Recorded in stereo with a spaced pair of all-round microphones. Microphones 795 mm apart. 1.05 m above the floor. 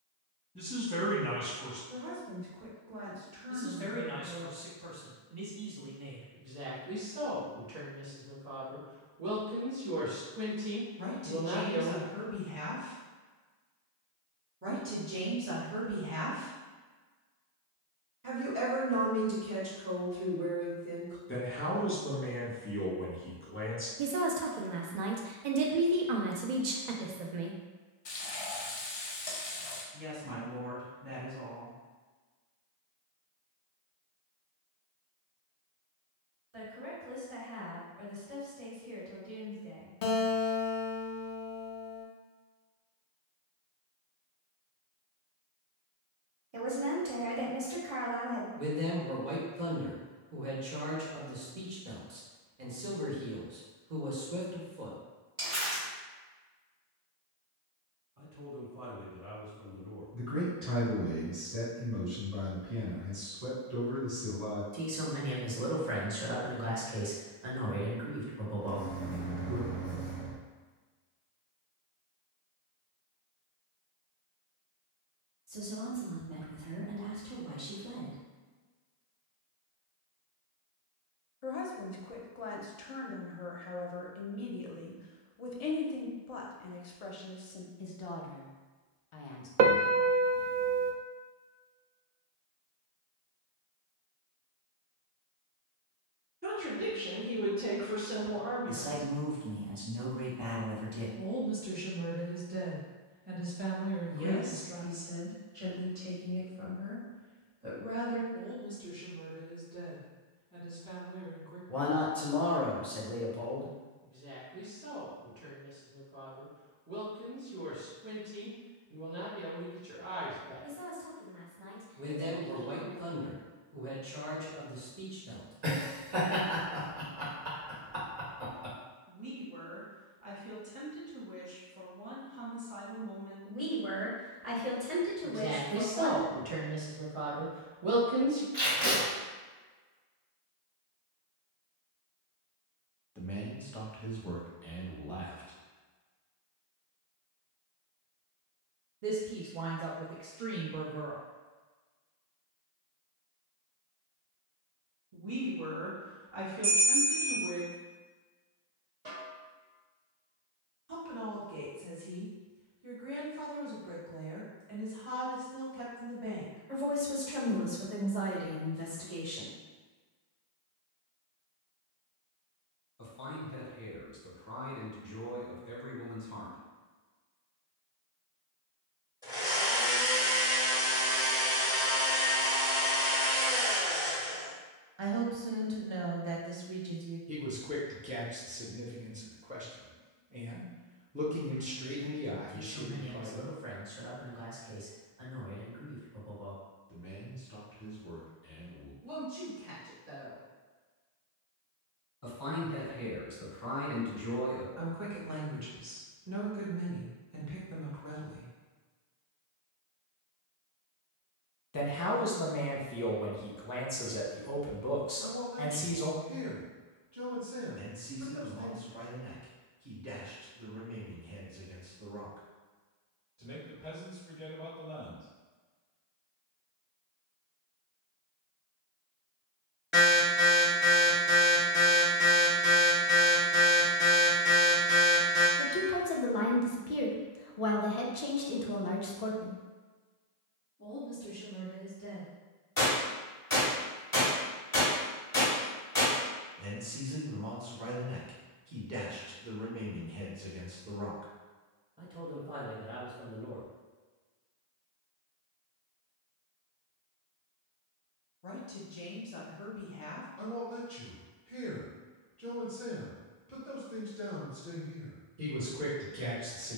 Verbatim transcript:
This is very nice for Her husband's quick glance This turned is on the very little nice for a girl. sick person and is easily made. Exactly so, returned Missus Micawber. Wilkins, you are squinting. Write You to will not James on her behalf? Write to James on her behalf? Have you ever known me to catch cold through wearing thin cl- Then how does the man feel when he glanced? He saw us talking last night and did me the honor to be jealous of me. Yes, my lord, that is all. The correct list I have, or the stuff stays here till doomsday. It was known to her that Mister Carlyle had With them were White Thunder, who had charge of the speech belts, and Silverheels, who was swift of foot. I told him finally that I was from the north. The great tidal wave set in motion by the piano has swept over the Sylvad. See so many of his little friends shut up in a glass case, annoyed and grieved. Bo bo bo. So Sir Launcelot met with her and asked her why she fled. Her husband's quick glance turned on her, however, immediately, with anything but an expression of sympathy. His daughter, I answered. Contradiction he would take for simple The argument. sight moved me as no great battle ever did. Old Mister Shimerda is dead, and his family are in great Yes, distress. he said, gently taking it from her, but rather Old Mister Shimerda is dead, and his family are in great Why not tomorrow? Said Leopold. Exactly so, returned Missus Micawber. Wilkins, you are squinting. You will not be able to get your eyes back. He saw us talking last night. With them were White Thunder, who had charge of the speech belt. We were, I feel tempted to wish for one homicidal moment. We were, I feel tempted to wish Exactly for so, one returned Missus Micawber. Wilkins. The man stopped his work and laughed. This piece winds up with extreme bravura. We were, I feel tempted to wish. Up and all gate, says he. Your grandfather was a bricklayer, and his hod is still kept in the bank. Her voice was tremulous with anxiety and investigation. A fine head of hair is the pride and joy of every woman's heart. I hope soon to know that this reaches you. He was quick to catch the significance of the question, and, looking him straight in the eyes, so many of his little friends shut up in a glass case, annoyed and grieved. Bo bo bo. The man stopped his work and Won't you catch it, though? A fine head of hair is the pride and joy of I'm quick at languages, know a good many, and pick them up readily. Then how does the man feel when he glances at the open books oh, well, and sees all here, Joe and Sam, and seizing Ron's right neck, he dashed the remaining heads against the rock. To make the peasants forget about the land. The two parts of the lion disappeared, while the head changed into a large scorpion. Old Mister Shimerda is dead. Then seizing Lamont's right neck, he dashed the remaining heads against the rock. I told him finally that I was from the north. Write to James on her behalf? I won't let you. Here, Joe and Sam, put those things down and stay here. He was quick to catch the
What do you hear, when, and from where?
0.6 s a man speaking: 10° left (ahead or behind), 0.6 m
1.9 s a woman speaking: 60° right (ahead or behind), 0.9 m
3.5 s a man speaking: 30° right (ahead or behind), 0.8 m
6.3 s a woman speaking: 50° right (ahead or behind), 1.0 m
11.0 s a woman speaking: 15° right (ahead or behind), 1.2 m
14.6 s a woman speaking: 15° right (ahead or behind), 0.9 m
18.2 s a woman speaking: 25° right (ahead or behind), 1.0 m
21.3 s a man speaking: 15° left (ahead or behind), 0.6 m
24.0 s a woman speaking: 65° right (ahead or behind), 0.6 m
28.1 s frying: 50° left (ahead or behind), 0.5 m
29.9 s a woman speaking: 45° right (ahead or behind), 1.2 m
36.5 s a woman speaking: 50° right (ahead or behind), 1.1 m
40.0 s a guitar: 60° left (ahead or behind), 0.6 m
46.5 s a woman speaking: 50° right (ahead or behind), 0.8 m
48.5 s a man speaking: 65° right (ahead or behind), 0.9 m
55.4 s crumpling: 30° right (ahead or behind), 1.1 m
58.2 s a man speaking: 50° right (ahead or behind), 1.3 m
60.1 s a man speaking: 55° right (ahead or behind), 1.5 m
64.7 s a man speaking: 60° right (ahead or behind), 0.9 m
68.6 s a microwave: 15° left (ahead or behind), 0.6 m
75.5 s a woman speaking: 40° right (ahead or behind), 0.7 m
81.4 s a woman speaking: 55° left (ahead or behind), 0.5 m
87.8 s a woman speaking: 45° left (ahead or behind), 0.5 m
89.6 s a piano: 80° right, 0.5 m
96.4 s a woman speaking: 15° right (ahead or behind), 0.6 m
98.7 s a man speaking: 35° right (ahead or behind), 0.7 m
101.2 s a woman speaking: 15° right (ahead or behind), 0.7 m
104.1 s a woman speaking: 60° right (ahead or behind), 1.2 m
108.3 s a woman speaking: 5° left (ahead or behind), 0.8 m
111.7 s a man speaking: centre (ahead or behind), 0.5 m
114.0 s a woman speaking: 15° right (ahead or behind), 0.8 m
120.6 s a woman speaking: 60° right (ahead or behind), 1.0 m
122.0 s a man speaking: 15° right (ahead or behind), 0.9 m
125.6 s laughter: 55° right (ahead or behind), 1.0 m
129.1 s a woman speaking: 10° right (ahead or behind), 0.8 m
133.4 s a woman speaking: 15° right (ahead or behind), 0.6 m
135.2 s a woman speaking: 45° right (ahead or behind), 0.6 m
138.5 s tape being pulled: 35° right (ahead or behind), 0.9 m
143.2 s a man speaking: 5° left (ahead or behind), 0.5 m
149.0 s a woman speaking: 75° right (ahead or behind), 0.6 m
155.1 s a woman speaking: 55° right (ahead or behind), 1.3 m
156.6 s a bell: 25° right (ahead or behind), 0.9 m
159.1 s a snare drum: 55° right (ahead or behind), 1.3 m
160.9 s a woman speaking: 45° right (ahead or behind), 0.9 m
166.7 s a woman speaking: 60° right (ahead or behind), 1.2 m
173.0 s a man speaking: 25° left (ahead or behind), 0.7 m
179.2 s a blender: 5° right (ahead or behind), 0.7 m
185.0 s a woman speaking: 40° right (ahead or behind), 0.5 m
187.3 s a man speaking: 10° right (ahead or behind), 0.5 m
192.5 s a man speaking: 60° right (ahead or behind), 1.1 m
196.9 s a man speaking: 15° left (ahead or behind), 0.5 m
199.0 s a woman speaking: 55° right (ahead or behind), 1.3 m
202.2 s a man speaking: 25° left (ahead or behind), 0.9 m
204.8 s a woman speaking: 20° right (ahead or behind), 0.7 m
211.7 s a man speaking: 30° left (ahead or behind), 0.5 m
215.2 s a man speaking: 20° right (ahead or behind), 1.1 m
217.7 s a man speaking: 35° right (ahead or behind), 0.8 m
223.4 s a man speaking: 45° right (ahead or behind), 1.0 m
229.9 s an alarm: 15° left (ahead or behind), 1.3 m
235.6 s a woman speaking: 55° left (ahead or behind), 0.5 m
240.8 s a woman speaking: 20° left (ahead or behind), 0.7 m
242.8 s a gunshot: 30° left (ahead or behind), 0.9 m
246.6 s a man speaking: 70° right (ahead or behind), 0.9 m
252.0 s a man speaking: 5° right (ahead or behind), 0.5 m
258.4 s a woman speaking: 55° left (ahead or behind), 0.6 m
260.4 s a man speaking: centre (ahead or behind), 0.7 m
265.4 s a man speaking: 60° right (ahead or behind), 1.0 m